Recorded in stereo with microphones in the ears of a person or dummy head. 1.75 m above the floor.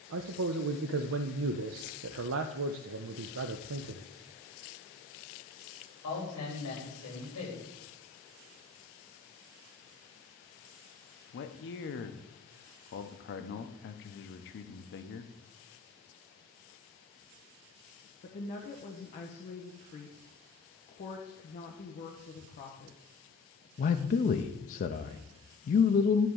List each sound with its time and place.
0.1 s a man speaking: 70° right (ahead or behind), 0.5 m
6.0 s a man speaking: 85° left, 4 m
11.3 s a man speaking: 55° left (ahead or behind), 0.9 m
18.2 s a woman speaking: 45° left (ahead or behind), 1.0 m
23.8 s a man speaking: 40° left (ahead or behind), 0.6 m